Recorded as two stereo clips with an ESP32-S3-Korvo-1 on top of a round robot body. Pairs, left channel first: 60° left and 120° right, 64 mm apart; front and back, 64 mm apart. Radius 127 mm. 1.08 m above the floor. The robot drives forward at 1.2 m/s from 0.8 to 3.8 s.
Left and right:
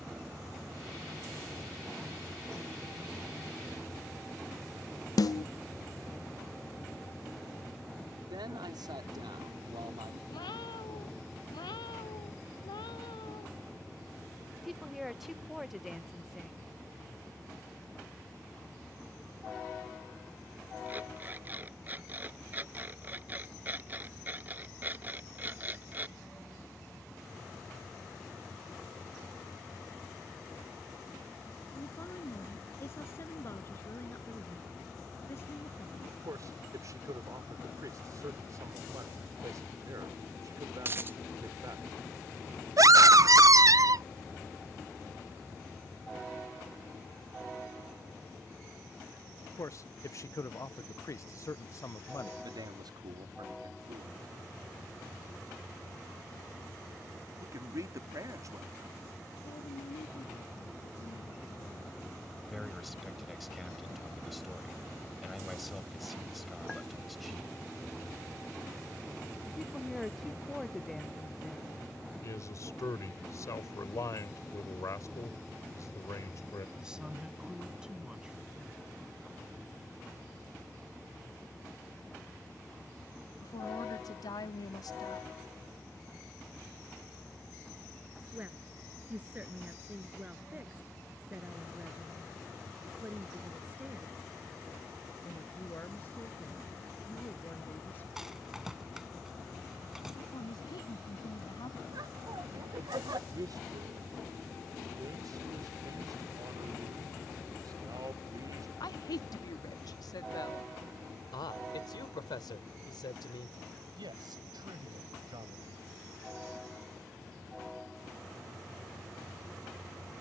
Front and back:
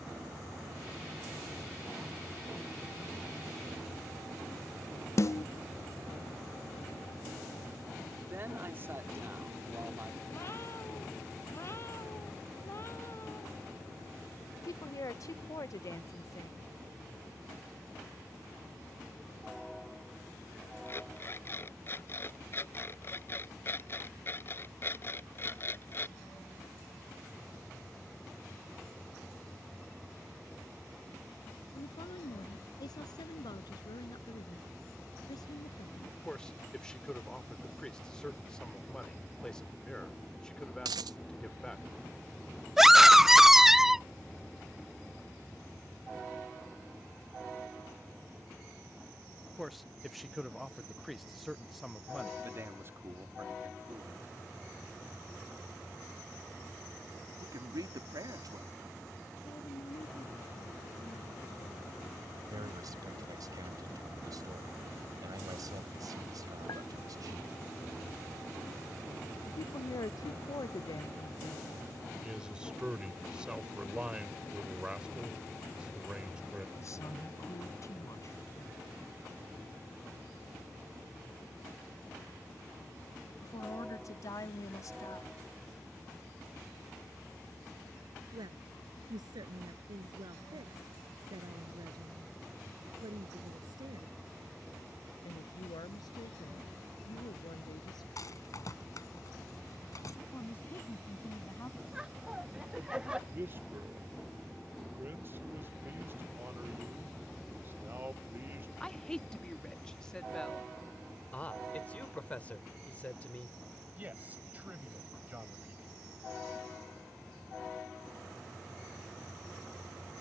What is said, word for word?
Then I sat down while my... No! No! No! People here are too poor to dance and sing. On the following morning, they saw seven barges rowing up the river, christening the family. Of course, if she could have offered the priest a certain sum of money in place of the mirror, she could have asked him to give it back. Of course, if she could have offered the priest a certain sum of money, the dam was cool, running in freely. You can read the prayers well. Very respected ex-captain told me the story, and I myself could see the scar left on his cheek. People here are too poor to dance and sing. He is a sturdy, self-reliant little rascal, is the range bred. His son had proved too much for Penny. For in order to die, we must die. Well, you certainly have things well fixed, said Ellen grudgingly, but each as it stands. And if you are mistaken, you will one day discover. Or mistaken something of the happy. This girl, the prince is pleased to honor you, and is now pleased. I hate to be rich, said Belle. Ah, it's you, Professor, he said to me. Yes, trivial geography.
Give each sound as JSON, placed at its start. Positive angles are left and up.
{"t": 5.2, "sound": "a snare drum", "azimuth_deg": 40}
{"t": 8.3, "sound": "a man speaking", "azimuth_deg": -125}
{"t": 10.3, "sound": "a cat meowing", "azimuth_deg": 50}
{"t": 14.6, "sound": "a woman speaking", "azimuth_deg": -35}
{"t": 20.9, "sound": "an alarm clock", "azimuth_deg": -55}
{"t": 31.7, "sound": "a woman speaking", "azimuth_deg": 5}
{"t": 36.2, "sound": "a man speaking", "azimuth_deg": -80}
{"t": 40.8, "sound": "a dropped coin", "azimuth_deg": -175}
{"t": 42.8, "sound": "a scream", "azimuth_deg": -95}
{"t": 49.6, "sound": "a man speaking", "azimuth_deg": 90}
{"t": 52.4, "sound": "a man speaking", "azimuth_deg": -130}
{"t": 57.4, "sound": "a man speaking", "azimuth_deg": -155}
{"t": 59.4, "sound": "a woman speaking", "azimuth_deg": 45}
{"t": 62.5, "sound": "a man speaking", "azimuth_deg": 150}
{"t": 66.7, "sound": "a clink", "azimuth_deg": -20}
{"t": 69.5, "sound": "a woman speaking", "azimuth_deg": -25}
{"t": 72.2, "sound": "a man speaking", "azimuth_deg": 100}
{"t": 76.8, "sound": "a woman speaking", "azimuth_deg": -40}
{"t": 83.4, "sound": "a woman speaking", "azimuth_deg": 35}
{"t": 88.3, "sound": "a woman speaking", "azimuth_deg": 175}
{"t": 95.2, "sound": "a woman speaking", "azimuth_deg": 0}
{"t": 98.2, "sound": "a rattle", "azimuth_deg": -35}
{"t": 100.3, "sound": "a woman speaking", "azimuth_deg": 60}
{"t": 101.9, "sound": "laughter", "azimuth_deg": -105}
{"t": 103.3, "sound": "a man speaking", "azimuth_deg": -130}
{"t": 108.8, "sound": "a woman speaking", "azimuth_deg": 80}
{"t": 111.3, "sound": "a man speaking", "azimuth_deg": 70}
{"t": 114.0, "sound": "a man speaking", "azimuth_deg": -115}